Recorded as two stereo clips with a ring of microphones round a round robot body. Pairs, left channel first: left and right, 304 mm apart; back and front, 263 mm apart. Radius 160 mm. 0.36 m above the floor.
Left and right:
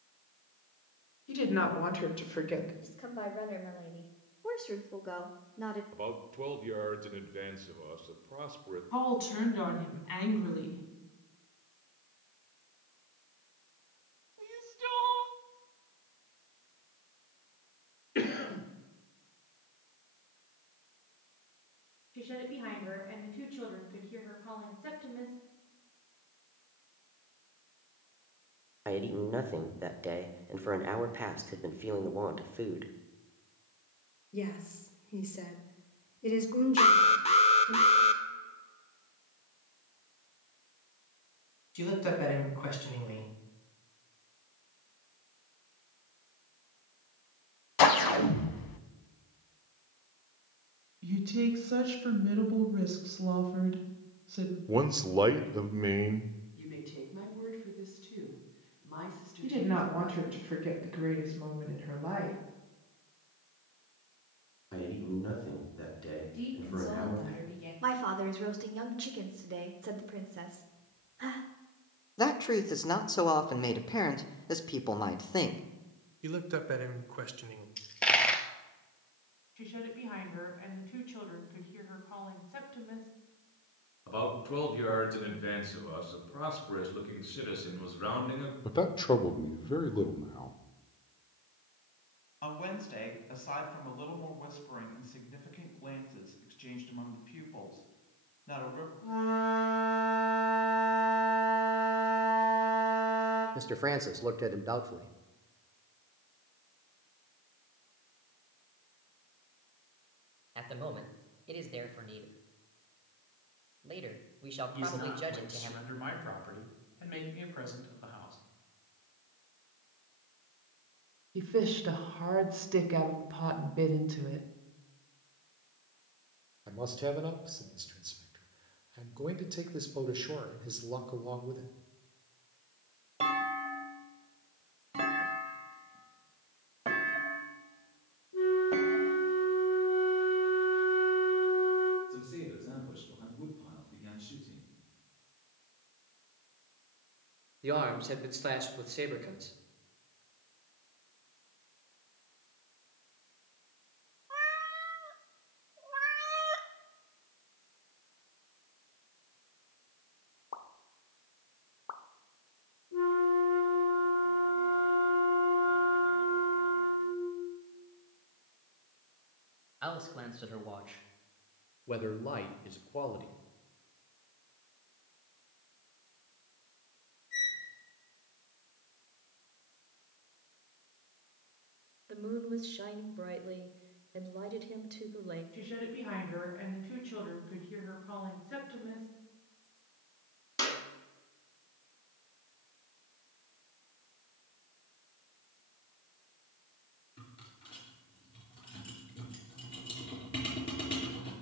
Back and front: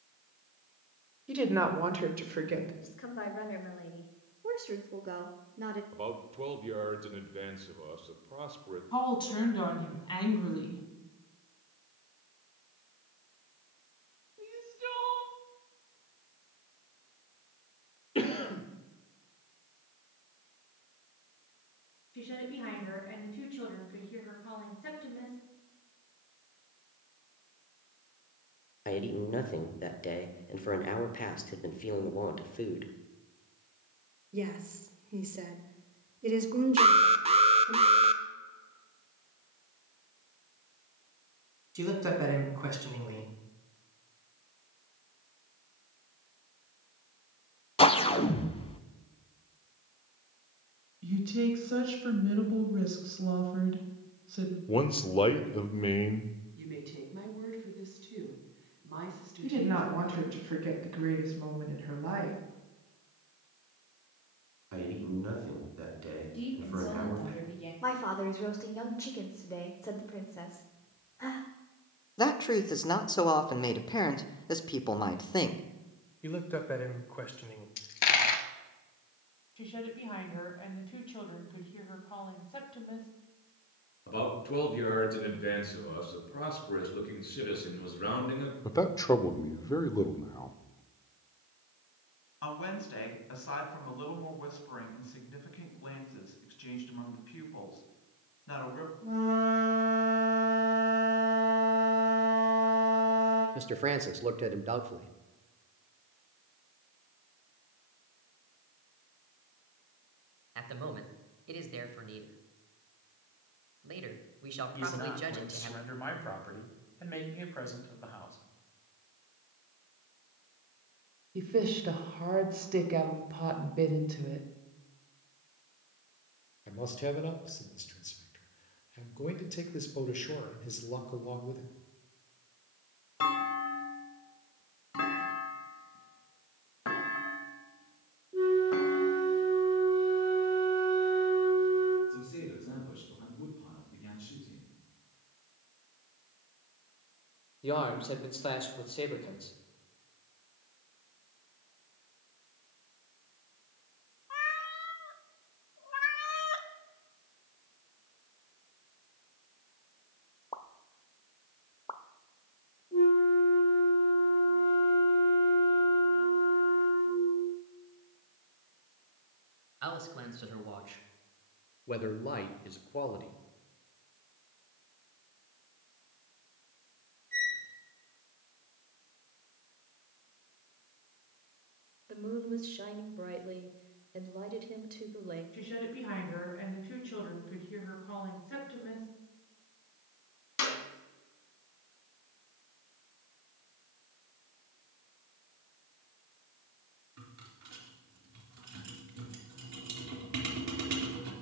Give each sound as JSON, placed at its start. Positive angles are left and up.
{"t": 1.3, "sound": "a woman speaking", "azimuth_deg": 85, "distance_m": 2.0}
{"t": 2.8, "sound": "a woman speaking", "azimuth_deg": 160, "distance_m": 1.5}
{"t": 4.4, "sound": "a woman speaking", "azimuth_deg": 5, "distance_m": 1.1}
{"t": 5.9, "sound": "a man speaking", "azimuth_deg": -50, "distance_m": 1.3}
{"t": 8.9, "sound": "a woman speaking", "azimuth_deg": 110, "distance_m": 3.5}
{"t": 14.4, "sound": "crying", "azimuth_deg": -65, "distance_m": 0.8}
{"t": 18.1, "sound": "a cough", "azimuth_deg": 125, "distance_m": 1.3}
{"t": 22.1, "sound": "a woman speaking", "azimuth_deg": 135, "distance_m": 7.0}
{"t": 28.9, "sound": "a man speaking", "azimuth_deg": -165, "distance_m": 1.3}
{"t": 34.3, "sound": "a woman speaking", "azimuth_deg": 40, "distance_m": 1.6}
{"t": 36.8, "sound": "an alarm", "azimuth_deg": 45, "distance_m": 0.8}
{"t": 41.8, "sound": "a man speaking", "azimuth_deg": 75, "distance_m": 3.5}
{"t": 47.8, "sound": "a whoosh", "azimuth_deg": 110, "distance_m": 0.6}
{"t": 51.0, "sound": "a woman speaking", "azimuth_deg": -40, "distance_m": 2.5}
{"t": 54.7, "sound": "a man speaking", "azimuth_deg": -145, "distance_m": 0.8}
{"t": 56.6, "sound": "a woman speaking", "azimuth_deg": 45, "distance_m": 4.0}
{"t": 59.4, "sound": "a woman speaking", "azimuth_deg": -5, "distance_m": 2.5}
{"t": 64.7, "sound": "a man speaking", "azimuth_deg": 15, "distance_m": 4.0}
{"t": 66.3, "sound": "a woman speaking", "azimuth_deg": 115, "distance_m": 3.0}
{"t": 67.8, "sound": "a woman speaking", "azimuth_deg": -105, "distance_m": 1.2}
{"t": 72.2, "sound": "a man speaking", "azimuth_deg": 140, "distance_m": 0.8}
{"t": 76.2, "sound": "a man speaking", "azimuth_deg": -100, "distance_m": 1.1}
{"t": 77.8, "sound": "a dropped coin", "azimuth_deg": 175, "distance_m": 0.8}
{"t": 79.6, "sound": "a woman speaking", "azimuth_deg": 110, "distance_m": 3.0}
{"t": 84.1, "sound": "a man speaking", "azimuth_deg": 125, "distance_m": 4.0}
{"t": 88.6, "sound": "a man speaking", "azimuth_deg": 130, "distance_m": 0.9}
{"t": 92.4, "sound": "a woman speaking", "azimuth_deg": 155, "distance_m": 3.0}
{"t": 99.0, "sound": "a flute", "azimuth_deg": 115, "distance_m": 6.5}
{"t": 103.5, "sound": "a man speaking", "azimuth_deg": -25, "distance_m": 1.0}
{"t": 110.5, "sound": "a man speaking", "azimuth_deg": -20, "distance_m": 1.7}
{"t": 114.7, "sound": "a man speaking", "azimuth_deg": 100, "distance_m": 3.0}
{"t": 121.3, "sound": "a woman speaking", "azimuth_deg": -50, "distance_m": 1.3}
{"t": 126.7, "sound": "a man speaking", "azimuth_deg": -150, "distance_m": 1.5}
{"t": 133.2, "sound": "a clunk", "azimuth_deg": -155, "distance_m": 1.6}
{"t": 138.3, "sound": "a flute", "azimuth_deg": 75, "distance_m": 3.5}
{"t": 142.1, "sound": "a man speaking", "azimuth_deg": 150, "distance_m": 5.5}
{"t": 147.6, "sound": "a man speaking", "azimuth_deg": -125, "distance_m": 1.4}
{"t": 154.3, "sound": "a cat meowing", "azimuth_deg": -170, "distance_m": 0.8}
{"t": 160.5, "sound": "a pop", "azimuth_deg": 115, "distance_m": 0.9}
{"t": 162.9, "sound": "a flute", "azimuth_deg": 115, "distance_m": 6.5}
{"t": 169.8, "sound": "a man speaking", "azimuth_deg": -5, "distance_m": 2.0}
{"t": 171.9, "sound": "a man speaking", "azimuth_deg": 145, "distance_m": 1.0}
{"t": 177.3, "sound": "a squeak", "azimuth_deg": 95, "distance_m": 5.5}
{"t": 182.1, "sound": "a woman speaking", "azimuth_deg": -45, "distance_m": 1.4}
{"t": 185.5, "sound": "a woman speaking", "azimuth_deg": 135, "distance_m": 6.5}
{"t": 190.6, "sound": "a clap", "azimuth_deg": 170, "distance_m": 2.5}
{"t": 197.2, "sound": "a rattle", "azimuth_deg": 15, "distance_m": 4.0}